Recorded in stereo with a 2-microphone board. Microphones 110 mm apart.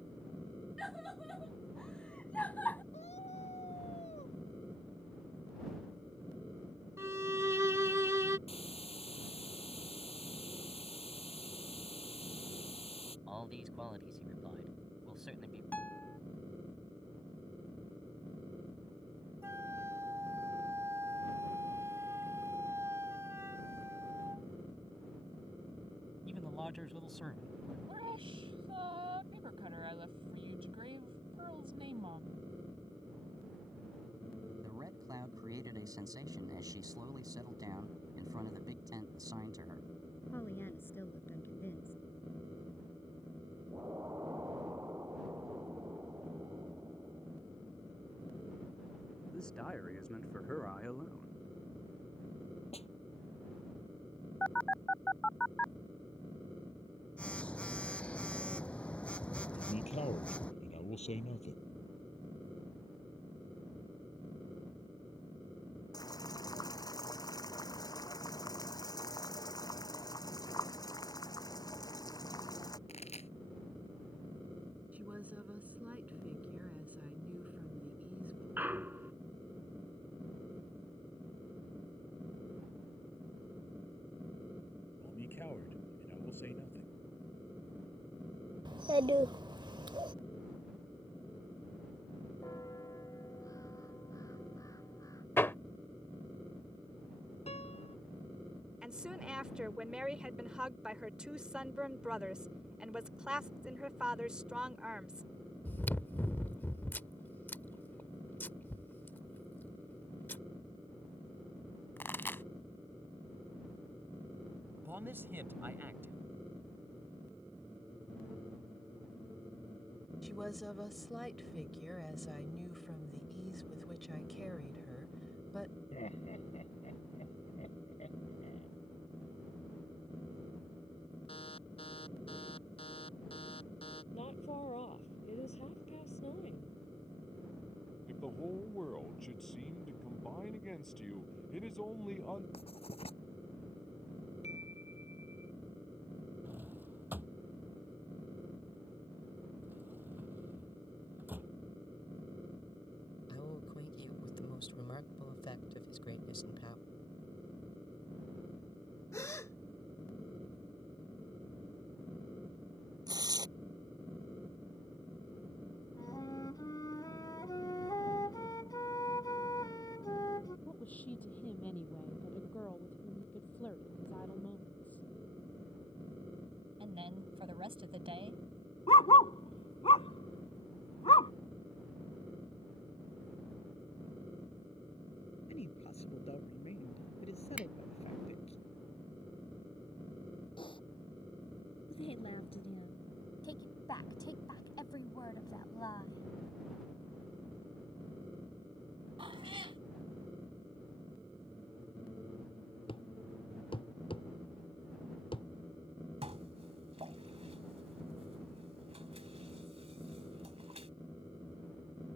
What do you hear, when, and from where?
0.8 s a scream: 5° right (ahead or behind); by 2.8 s 15° left (ahead or behind)
2.9 s a scream: 85° left
7.0 s a violin: 25° right (ahead or behind)
8.5 s a hiss: 65° left (ahead or behind)
13.3 s a man speaking: 5° right (ahead or behind)
15.7 s a guitar: 15° left (ahead or behind)
19.4 s a flute: 25° right (ahead or behind)
26.3 s a man speaking: centre (ahead or behind)
27.9 s a woman speaking: 55° right (ahead or behind)
34.6 s a man speaking: 35° right (ahead or behind)
40.3 s a woman speaking: 20° left (ahead or behind)
43.7 s an explosion: 25° right (ahead or behind)
49.3 s a man speaking: 5° left (ahead or behind)
52.7 s a snare drum: 70° left (ahead or behind)
54.4 s a phone buzzing: 10° left (ahead or behind)
59.5 s a man speaking: 80° left
65.9 s boiling: 35° left (ahead or behind)
72.9 s a pop: 80° left
74.9 s a woman speaking: 15° right (ahead or behind)
78.6 s a clunk: 15° right (ahead or behind)
85.0 s a man speaking: 20° left (ahead or behind)
88.7 s a child speaking: 45° right (ahead or behind)
92.4 s a bell: 30° left (ahead or behind)
95.4 s hammering: 20° left (ahead or behind)
97.5 s a piano: 75° left (ahead or behind)
98.8 s a woman speaking: 10° right (ahead or behind)
105.7 s chewing: 15° left (ahead or behind)
112.0 s a pop: 20° left (ahead or behind)
114.8 s a man speaking: 20° right (ahead or behind)
120.2 s a woman speaking: centre (ahead or behind)
125.9 s laughter: 85° left
131.3 s an alarm: 60° left (ahead or behind)
134.1 s a woman speaking: 80° left
138.1 s a man speaking: 5° left (ahead or behind)
142.5 s writing: 60° left (ahead or behind)
144.4 s a chime: 85° left
146.4 s a drawer: 15° right (ahead or behind)
153.3 s a man speaking: 50° left (ahead or behind)
159.1 s a gasp: 25° left (ahead or behind)
163.1 s tearing paper: 35° right (ahead or behind)
166.0 s a flute: 35° left (ahead or behind)
170.7 s a woman speaking: 15° left (ahead or behind)
176.8 s a woman speaking: 55° right (ahead or behind)
178.9 s a dog barking: 60° left (ahead or behind)
185.5 s a man speaking: 70° left (ahead or behind)
187.6 s a finger snap: 10° right (ahead or behind)
190.6 s typing on a keyboard: 50° left (ahead or behind)
191.9 s a woman speaking: 60° left (ahead or behind)
193.4 s a woman speaking: 40° left (ahead or behind)
199.2 s a cat meowing: 55° right (ahead or behind)
202.9 s a thud: 50° left (ahead or behind)
206.2 s dishes clattering: 70° right (ahead or behind)